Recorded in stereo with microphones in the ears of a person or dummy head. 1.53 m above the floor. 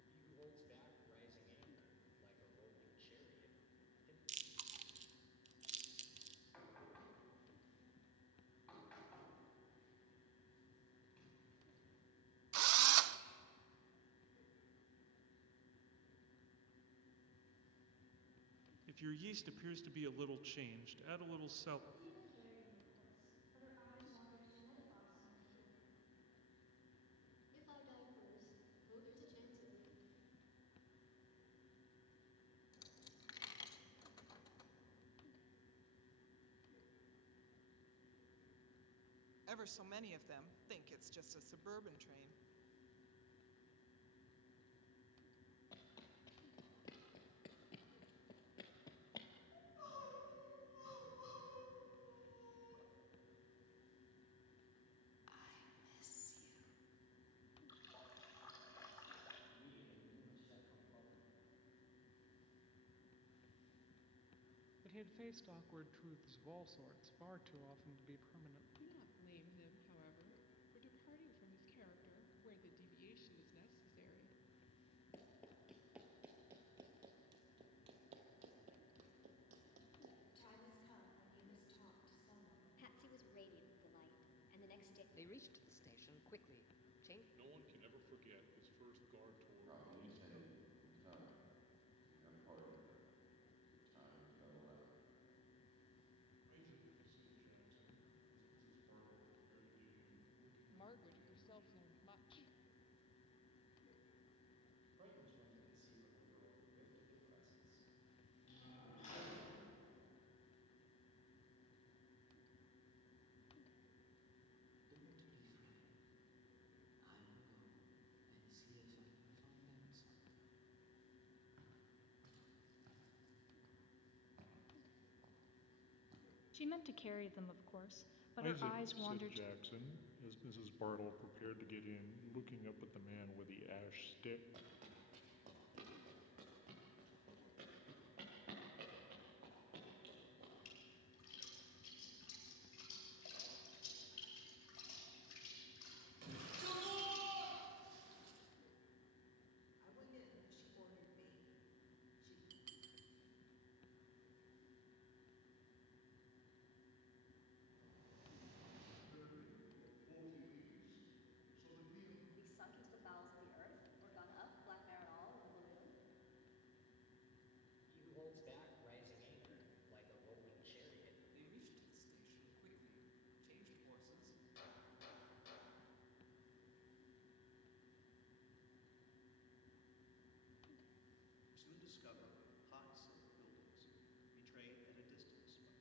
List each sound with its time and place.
0.1 s a man speaking: 5° left (ahead or behind), 5.5 m
4.3 s chewing: 40° right (ahead or behind), 0.9 m
6.5 s knocking: 5° left (ahead or behind), 9.5 m
12.5 s a drill: 75° right (ahead or behind), 0.7 m
18.9 s a man speaking: 70° right (ahead or behind), 0.7 m
21.9 s a woman speaking: 25° right (ahead or behind), 7 m
27.5 s a woman speaking: 70° left (ahead or behind), 4.5 m
32.7 s a dropped coin: 20° left (ahead or behind), 1.0 m
39.5 s a woman speaking: 85° right, 0.6 m
45.7 s footsteps: 15° left (ahead or behind), 2 m; by 49.3 s 20° left (ahead or behind), 1.9 m
49.5 s crying: 85° left, 8 m
55.3 s whispering: 85° left, 5 m
57.7 s a running tap: 15° left (ahead or behind), 3.5 m
59.5 s a man speaking: 20° left (ahead or behind), 5 m
64.8 s a woman speaking: centre (ahead or behind), 1.0 m
68.8 s a woman speaking: 45° left (ahead or behind), 1.1 m
75.1 s running footsteps: 10° left (ahead or behind), 1.6 m; by 80.2 s 45° right (ahead or behind), 3.5 m
80.3 s a woman speaking: 30° left (ahead or behind), 4.5 m
82.8 s a woman speaking: 45° left (ahead or behind), 3 m
85.2 s a man speaking: 10° left (ahead or behind), 1.0 m
87.3 s a man speaking: 35° right (ahead or behind), 2 m
89.5 s a man speaking: 25° right (ahead or behind), 3.5 m
96.5 s a man speaking: 80° right, 8.5 m
100.7 s a woman speaking: 25° left (ahead or behind), 1.1 m
104.8 s a man speaking: 40° right (ahead or behind), 7.5 m
108.5 s a door slam: 35° left (ahead or behind), 9 m
114.9 s a man speaking: 20° right (ahead or behind), 6 m
121.6 s footsteps: 60° right (ahead or behind), 6.5 m; by 126.3 s 30° right (ahead or behind), 3.5 m
126.5 s a woman speaking: 35° left (ahead or behind), 0.5 m
128.4 s a man speaking: 40° left (ahead or behind), 1.1 m
134.5 s footsteps: 35° right (ahead or behind), 6 m; by 140.6 s 55° right (ahead or behind), 9.5 m
140.7 s a splash: 85° left, 9.5 m
146.2 s a shout: 60° right (ahead or behind), 8 m
149.8 s a woman speaking: 60° left (ahead or behind), 5 m
152.5 s dishes clattering: 45° right (ahead or behind), 1.2 m
157.7 s an explosion: 65° right (ahead or behind), 6.5 m
159.1 s a man speaking: 85° left, 8.5 m
162.3 s a woman speaking: 45° left (ahead or behind), 3.5 m
167.9 s a man speaking: 10° left (ahead or behind), 6 m
171.3 s a man speaking: 75° right (ahead or behind), 3 m
174.6 s a gunshot: 50° left (ahead or behind), 3 m
181.5 s a man speaking: 60° left (ahead or behind), 3.5 m